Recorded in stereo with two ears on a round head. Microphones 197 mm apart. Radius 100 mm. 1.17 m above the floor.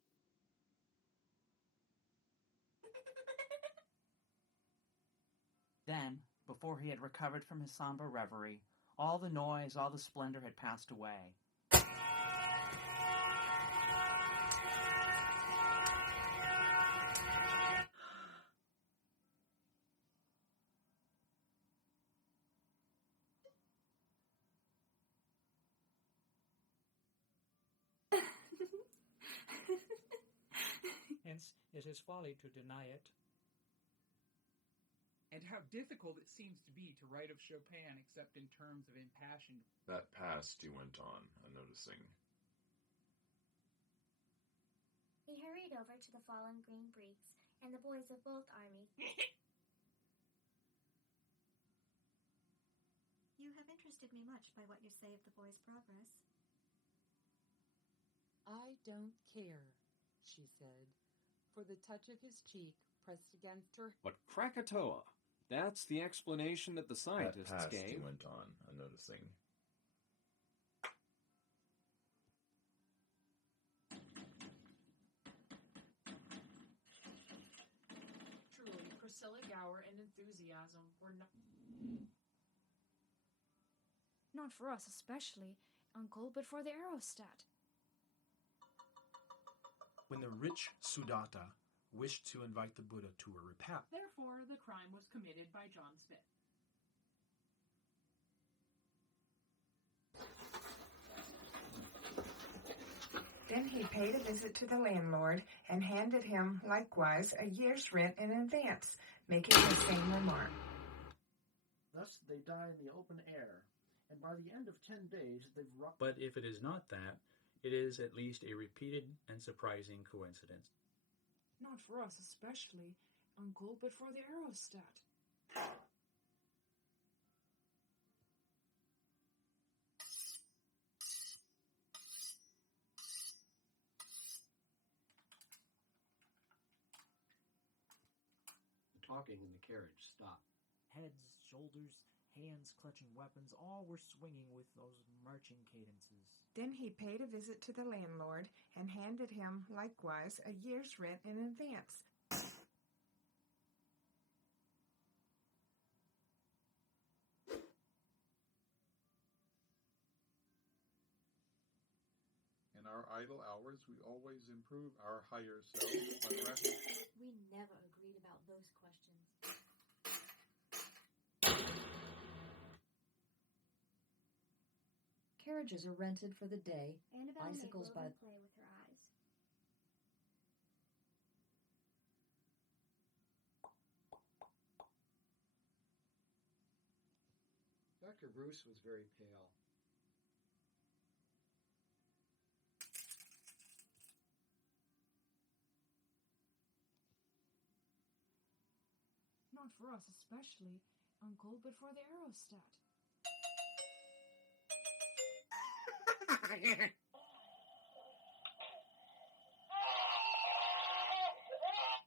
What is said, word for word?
Then, before he had recovered from his somber reverie, all the noise, all the splendor had passed away. Hence, it is folly to deny it. And how difficult it seems to be to write of Chopin except in terms of impassioned... That passed, he went on, unnoticing. He hurried over to the fallen green breeks, and the boys of both armies... You have interested me much by what you say of the boy's progress. I don't care, she said, for the touch of his cheek pressed against her... But Krakatoa! That's the explanation that the scientists that passed, gave. He went on, unnoticing. Truly, Priscilla Gower and enthusiasm were not... Not for us especially, Uncle, but for the aerostat. When the rich Sudatta wished to invite the Buddha to a repast. Therefore, the crime was committed by John Smith. Then he paid a visit to the landlord and handed him, likewise, a year's rent in advance, making the same remark. Thus they die in the open air, and by the end of ten days they've... Ru- but if it is not that, it is at least a repeated and surprising coincidence. Not for us especially, Uncle, but for the aerostat. The talking in the carriage stopped. Heads, shoulders, hands clutching weapons, all were swinging with those marching cadences. Then he paid a visit to the landlord and handed him, likewise, a year's rent in advance. In our idle hours, we always improve our higher selves, but rather... We never agreed about those questions. Carriages are rented for the day. Annabelle bicycles by play with her eyes. Doctor Bruce was very pale. Not for us especially, Uncle, but for the aerostat.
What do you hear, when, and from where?
2.8 s laughter: 70° right (ahead or behind), 3 m
5.9 s a woman speaking: 20° left (ahead or behind), 0.7 m
11.7 s an alarm: 75° right (ahead or behind), 3 m
17.9 s breathing: 55° right (ahead or behind), 1.7 m
23.4 s a cowbell: 70° right (ahead or behind), 2.5 m
28.1 s a giggle: 70° right (ahead or behind), 1.3 m
31.2 s a man speaking: 30° left (ahead or behind), 0.6 m
35.3 s a woman speaking: 40° right (ahead or behind), 0.7 m
39.9 s a man speaking: 40° right (ahead or behind), 1.7 m
45.3 s a woman speaking: 40° right (ahead or behind), 1.8 m
49.0 s laughter: 45° right (ahead or behind), 1.2 m
53.4 s a woman speaking: 55° right (ahead or behind), 1.2 m
58.5 s a woman speaking: 20° right (ahead or behind), 0.8 m
64.0 s a man speaking: 30° left (ahead or behind), 0.5 m
67.2 s a man speaking: 10° left (ahead or behind), 0.8 m
70.8 s a clap: 35° right (ahead or behind), 1.8 m
73.9 s a gunshot: 45° right (ahead or behind), 2.5 m
78.5 s a woman speaking: 80° right, 2.5 m
81.3 s a whoosh: 25° right (ahead or behind), 1.0 m
84.3 s a woman speaking: centre (ahead or behind), 0.5 m
88.6 s tapping: 70° right (ahead or behind), 2 m
90.1 s a man speaking: 80° left, 0.6 m
93.9 s a woman speaking: 75° right (ahead or behind), 2 m
100.1 s running footsteps: 55° right (ahead or behind), 2.5 m; by 104.5 s 30° right (ahead or behind), 1.6 m
103.5 s a woman speaking: 70° right (ahead or behind), 3 m
109.5 s a door slam: 75° left (ahead or behind), 0.6 m
111.9 s a man speaking: 40° right (ahead or behind), 2.0 m
116.0 s a man speaking: 55° left (ahead or behind), 0.7 m
121.6 s a woman speaking: 30° right (ahead or behind), 1.1 m
125.5 s a pop: 30° right (ahead or behind), 1.2 m
130.0 s cutlery clinking: 20° right (ahead or behind), 1.1 m
135.1 s crushing: 40° right (ahead or behind), 1.9 m
138.9 s a man speaking: 65° right (ahead or behind), 2.5 m
140.9 s a man speaking: 15° left (ahead or behind), 1.0 m
146.6 s a woman speaking: 60° right (ahead or behind), 0.8 m
152.3 s a gunshot: 15° right (ahead or behind), 0.6 m
157.5 s a whoosh: 55° left (ahead or behind), 0.6 m
162.7 s a man speaking: 25° right (ahead or behind), 1.0 m
165.7 s a splash: 50° right (ahead or behind), 1.5 m
167.2 s a woman speaking: 80° right, 3 m
169.4 s a rattle: 70° right (ahead or behind), 1.8 m
171.4 s a door slam: 25° right (ahead or behind), 0.9 m
175.4 s a woman speaking: 40° right (ahead or behind), 1.0 m
177.1 s a woman speaking: 80° right, 1.7 m
183.6 s a pop: 35° left (ahead or behind), 1.1 m
188.0 s a man speaking: 45° right (ahead or behind), 1.8 m
192.8 s crushing: 65° right (ahead or behind), 1.9 m
199.5 s a woman speaking: 5° left (ahead or behind), 1.0 m
203.2 s a doorbell: 65° right (ahead or behind), 2.5 m
205.5 s laughter: 15° left (ahead or behind), 0.6 m
207.1 s a baby crying: 15° right (ahead or behind), 1.4 m